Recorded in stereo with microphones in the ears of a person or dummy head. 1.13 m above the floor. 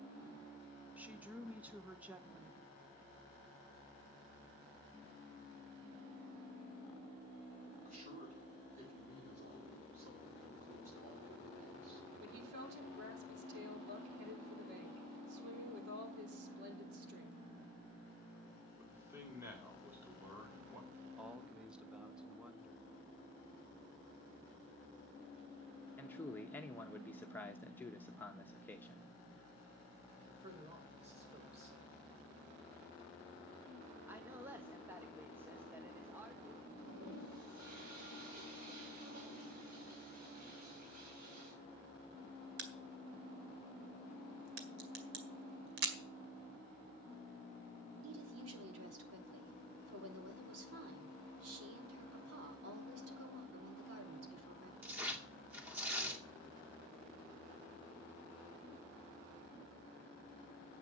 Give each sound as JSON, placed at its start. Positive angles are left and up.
{"t": 1.0, "sound": "a woman speaking", "side_deg": -10, "distance_m": 0.7}
{"t": 7.8, "sound": "a man speaking", "side_deg": -45, "distance_m": 8.5}
{"t": 12.2, "sound": "a woman speaking", "side_deg": -65, "distance_m": 3.5}
{"t": 18.8, "sound": "a man speaking", "side_deg": -10, "distance_m": 4.5}
{"t": 21.2, "sound": "a man speaking", "side_deg": -5, "distance_m": 1.1}
{"t": 26.0, "sound": "a man speaking", "side_deg": 10, "distance_m": 0.9}
{"t": 30.2, "sound": "a man speaking", "side_deg": -35, "distance_m": 4.0}
{"t": 34.1, "sound": "a man speaking", "side_deg": -10, "distance_m": 1.1}
{"t": 36.6, "sound": "a toilet flushing", "side_deg": -55, "distance_m": 5.0}
{"t": 42.6, "sound": "a crack", "side_deg": -70, "distance_m": 1.8}
{"t": 48.0, "sound": "a woman speaking", "side_deg": -75, "distance_m": 3.0}
{"t": 54.8, "sound": "tearing paper", "side_deg": -10, "distance_m": 2.0}